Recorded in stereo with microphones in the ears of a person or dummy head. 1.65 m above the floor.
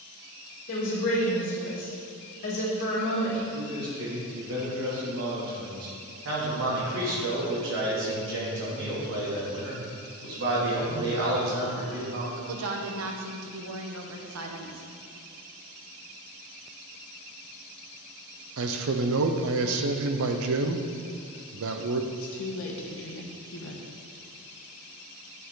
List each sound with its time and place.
0.7 s a woman speaking: 50° left (ahead or behind), 2 m
3.5 s a man speaking: 75° right (ahead or behind), 2 m
6.2 s a man speaking: 65° right (ahead or behind), 2.5 m
12.4 s a woman speaking: 80° right, 1.1 m
18.6 s a man speaking: 75° right (ahead or behind), 0.8 m
22.1 s a woman speaking: 70° left (ahead or behind), 1.2 m